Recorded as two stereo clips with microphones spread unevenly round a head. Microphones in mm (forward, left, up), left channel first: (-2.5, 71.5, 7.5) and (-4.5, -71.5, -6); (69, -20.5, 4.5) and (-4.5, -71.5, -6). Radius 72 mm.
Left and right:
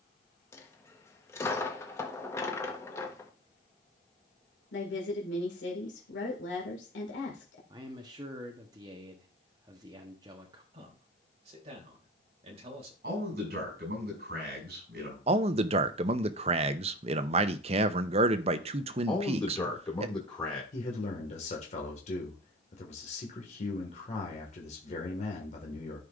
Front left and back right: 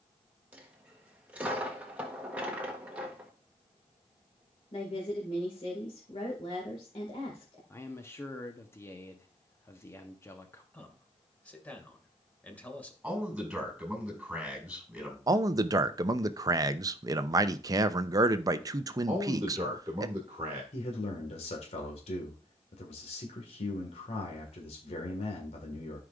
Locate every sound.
0.5 s a dropped coin: 135° left, 1.0 m
4.7 s a woman speaking: 90° left, 1.9 m
7.7 s a man speaking: 25° right, 1.0 m
10.7 s a man speaking: 40° right, 2 m
13.0 s a man speaking: 65° right, 6 m
15.3 s a man speaking: 115° right, 0.6 m
19.1 s a man speaking: 145° left, 1.8 m
20.7 s a man speaking: 45° left, 1.8 m